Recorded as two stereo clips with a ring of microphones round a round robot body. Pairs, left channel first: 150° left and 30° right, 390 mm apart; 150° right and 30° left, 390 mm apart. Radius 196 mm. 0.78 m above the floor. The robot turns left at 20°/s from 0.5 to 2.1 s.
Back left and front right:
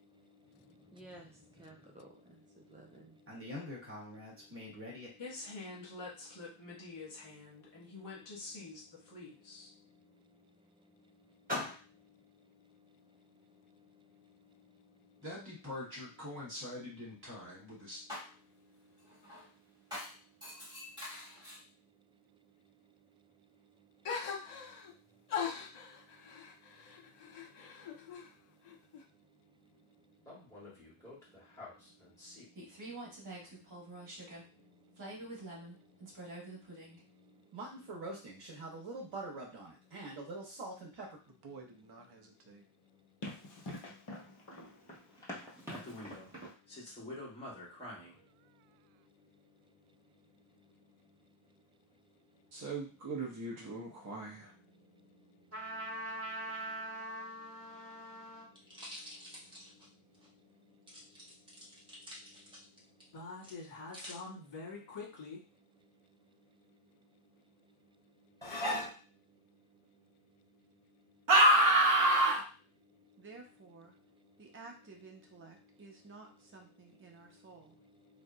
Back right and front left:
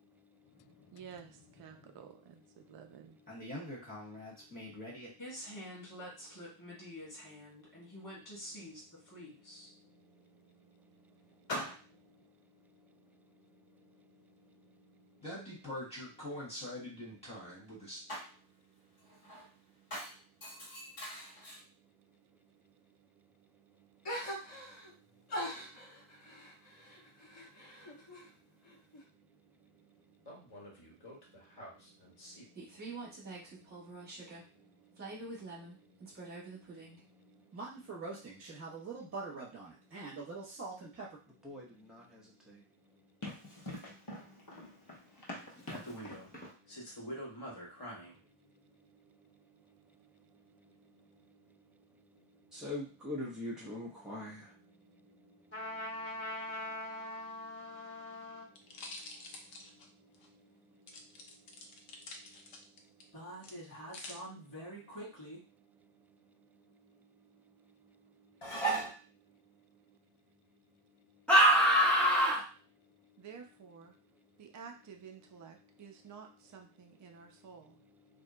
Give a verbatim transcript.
Yes, capital, answered Levin. And the younger comrades made ready. His hand let slip Medea's hand, and he went to seize the fleece. That departure coincided in time with his... One of you go to the house and see. Beat three whites of eggs with pulverized sugar, flavour with lemon, and spread over the pudding. Mutton for roasting should have a little butter rubbed on it, and a little salt and pepper. The boy did not hesitate. At the window sits the widowed mother crying. So good of you to inquire. But it has gone very quickly. Ah! Therefore, the active intellect is not something in our soul.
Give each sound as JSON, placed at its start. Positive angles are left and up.
{"t": 0.9, "sound": "a woman speaking", "azimuth_deg": 60, "distance_m": 0.5}
{"t": 3.3, "sound": "a man speaking", "azimuth_deg": -85, "distance_m": 1.3}
{"t": 5.2, "sound": "a woman speaking", "azimuth_deg": 175, "distance_m": 1.7}
{"t": 11.5, "sound": "a door slam", "azimuth_deg": -100, "distance_m": 1.0}
{"t": 15.2, "sound": "a man speaking", "azimuth_deg": -80, "distance_m": 1.5}
{"t": 18.1, "sound": "dishes clattering", "azimuth_deg": -110, "distance_m": 1.3}
{"t": 24.1, "sound": "a gasp", "azimuth_deg": 155, "distance_m": 0.8}
{"t": 30.2, "sound": "a man speaking", "azimuth_deg": -130, "distance_m": 1.6}
{"t": 32.5, "sound": "a woman speaking", "azimuth_deg": -25, "distance_m": 1.3}
{"t": 37.5, "sound": "a man speaking", "azimuth_deg": -20, "distance_m": 0.9}
{"t": 41.3, "sound": "a man speaking", "azimuth_deg": -60, "distance_m": 0.6}
{"t": 43.2, "sound": "running footsteps", "azimuth_deg": 170, "distance_m": 1.5}
{"t": 45.7, "sound": "a man speaking", "azimuth_deg": -135, "distance_m": 1.4}
{"t": 52.5, "sound": "a man speaking", "azimuth_deg": -60, "distance_m": 0.6}
{"t": 55.5, "sound": "a trumpet", "azimuth_deg": -85, "distance_m": 1.0}
{"t": 58.5, "sound": "a pop", "azimuth_deg": -110, "distance_m": 0.5}
{"t": 63.1, "sound": "a man speaking", "azimuth_deg": 170, "distance_m": 1.3}
{"t": 68.4, "sound": "dishes clattering", "azimuth_deg": -125, "distance_m": 1.6}
{"t": 71.3, "sound": "a scream", "azimuth_deg": -65, "distance_m": 0.7}
{"t": 73.2, "sound": "a woman speaking", "azimuth_deg": 15, "distance_m": 0.5}